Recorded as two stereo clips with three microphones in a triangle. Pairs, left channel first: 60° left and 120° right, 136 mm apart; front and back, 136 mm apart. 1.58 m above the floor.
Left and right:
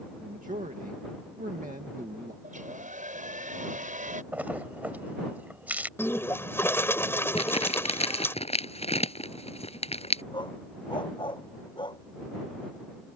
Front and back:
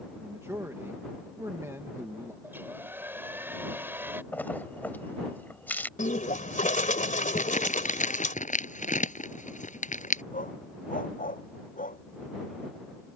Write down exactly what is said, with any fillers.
The majority were men who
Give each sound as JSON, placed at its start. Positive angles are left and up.
{"t": 0.2, "sound": "a man speaking", "azimuth_deg": -110}
{"t": 2.4, "sound": "a hair dryer", "azimuth_deg": -105}
{"t": 4.3, "sound": "a splash", "azimuth_deg": -60}
{"t": 6.0, "sound": "a bird", "azimuth_deg": -10}
{"t": 7.3, "sound": "crumpling", "azimuth_deg": 20}
{"t": 10.3, "sound": "a dog barking", "azimuth_deg": 5}